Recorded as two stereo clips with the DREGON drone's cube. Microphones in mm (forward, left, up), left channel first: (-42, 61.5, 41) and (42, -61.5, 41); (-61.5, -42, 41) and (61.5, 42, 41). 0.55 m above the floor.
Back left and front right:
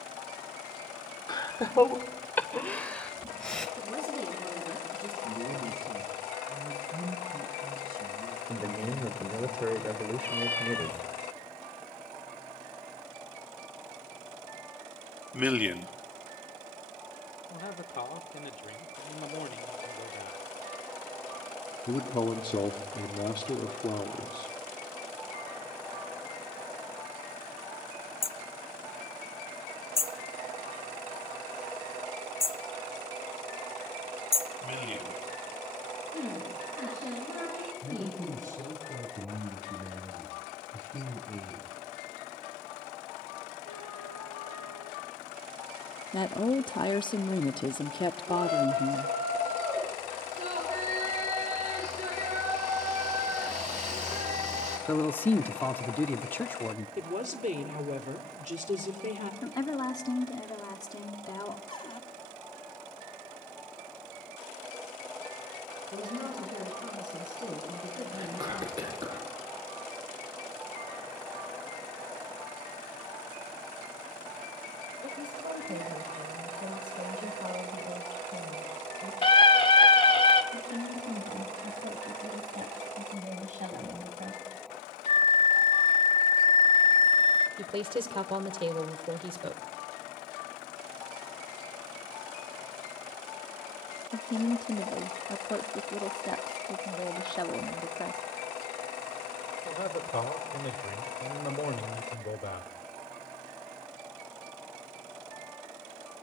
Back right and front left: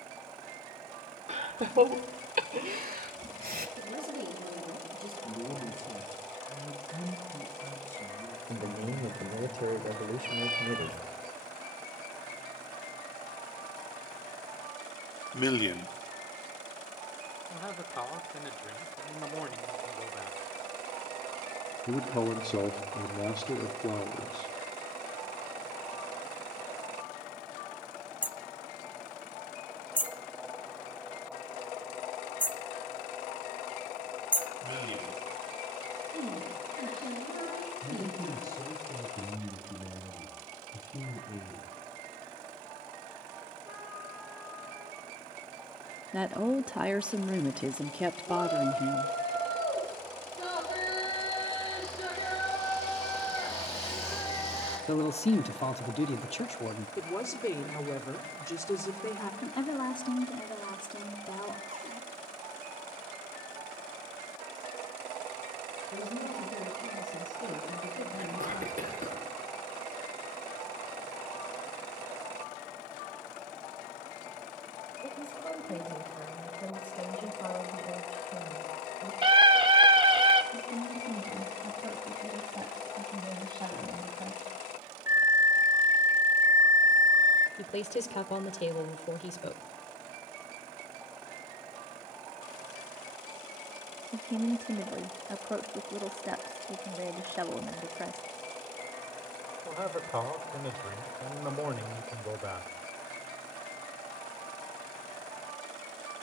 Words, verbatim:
In the name of the Military Revolutionary Committee. Million. I'll have a cough and a drink, and in the morning I can go back. He would call himself a master of flowers. Million. That old tiresome rheumatism kept bothering him. So it'll seem to fall to the duty of the churchwarden. It was vain, however, just as if they had from everlasting to everlasting doubt. He placed his cup on the table before he spoke. The human timidly approached with little steps, taking away the shallow and depressed. We'll have a cough and a drink, and in the morning we can go back.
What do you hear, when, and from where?
1.3 s laughter: 65° left, 1.2 m; by 3.7 s 35° left, 2.5 m
3.8 s a woman speaking: 20° left, 8 m
5.2 s a man speaking: 70° right, 4 m
8.5 s a man speaking: 20° left, 2 m
10.2 s a cat meowing: 45° left, 1.4 m
15.3 s a man speaking: 125° right, 0.7 m
17.5 s a man speaking: 135° left, 1.1 m
21.9 s a man speaking: 165° left, 1.2 m
28.2 s hammering: 110° left, 0.9 m
34.6 s a man speaking: 25° right, 3.5 m
36.1 s a woman speaking: 15° left, 10 m
37.8 s a man speaking: 30° right, 4.5 m
43.6 s a trumpet: 45° right, 10 m
46.1 s a woman speaking: 110° left, 0.7 m
48.3 s a shout: 80° right, 5 m
54.9 s a man speaking: 165° right, 0.9 m
57.0 s a woman speaking: 80° right, 1.9 m
59.4 s a woman speaking: 175° left, 1.5 m
61.7 s a cupboard door: 65° left, 2.5 m
65.9 s a woman speaking: 5° left, 7 m
68.1 s whispering: 5° left, 7 m
75.0 s a woman speaking: 70° right, 3.5 m
79.2 s a scream: 80° left, 2 m
80.5 s a woman speaking: 25° right, 4.5 m
85.1 s a flute: 25° right, 0.5 m
87.6 s a woman speaking: 105° right, 1.6 m
94.1 s a woman speaking: 95° left, 0.7 m
99.7 s a man speaking: 110° left, 1.6 m